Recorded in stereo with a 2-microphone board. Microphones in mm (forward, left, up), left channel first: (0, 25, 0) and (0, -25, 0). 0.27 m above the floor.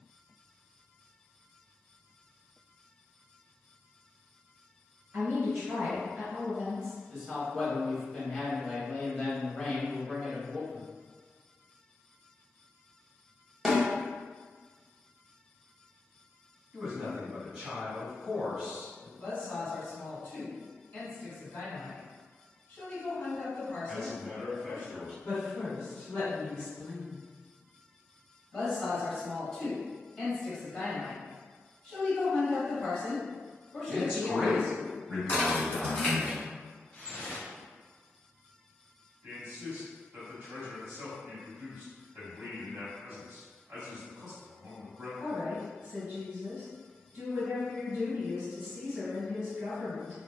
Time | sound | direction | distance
5.1 | a woman speaking | 45° right (ahead or behind) | 1.8 m
7.1 | a man speaking | 10° left (ahead or behind) | 1.0 m
13.7 | a snare drum | 5° right (ahead or behind) | 0.8 m
16.7 | a man speaking | 20° right (ahead or behind) | 1.9 m
19.2 | a woman speaking | 45° left (ahead or behind) | 1.9 m
23.9 | a man speaking | 15° right (ahead or behind) | 1.6 m
25.2 | a woman speaking | 30° left (ahead or behind) | 1.2 m
28.5 | a woman speaking | 15° left (ahead or behind) | 1.1 m
33.9 | a man speaking | 10° right (ahead or behind) | 1.0 m
35.3 | a crack | 35° left (ahead or behind) | 1.4 m
36.9 | dripping | 40° left (ahead or behind) | 0.7 m
39.2 | a man speaking | 35° right (ahead or behind) | 1.2 m
45.2 | a woman speaking | 45° right (ahead or behind) | 1.6 m